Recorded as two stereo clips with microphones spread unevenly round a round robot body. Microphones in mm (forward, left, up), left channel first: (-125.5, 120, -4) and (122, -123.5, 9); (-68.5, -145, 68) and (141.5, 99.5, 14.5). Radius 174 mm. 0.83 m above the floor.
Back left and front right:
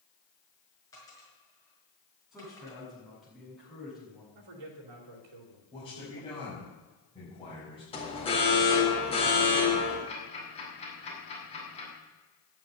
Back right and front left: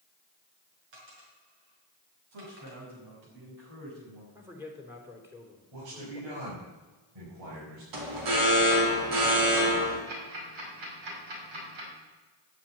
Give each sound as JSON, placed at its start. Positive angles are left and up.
{"t": 0.9, "sound": "a dropped coin", "azimuth_deg": 55, "distance_m": 5.5}
{"t": 2.3, "sound": "a man speaking", "azimuth_deg": 45, "distance_m": 7.5}
{"t": 4.3, "sound": "a man speaking", "azimuth_deg": -30, "distance_m": 3.5}
{"t": 5.7, "sound": "a man speaking", "azimuth_deg": 60, "distance_m": 6.5}
{"t": 7.9, "sound": "an alarm", "azimuth_deg": 60, "distance_m": 4.0}
{"t": 10.1, "sound": "ticking", "azimuth_deg": 60, "distance_m": 5.5}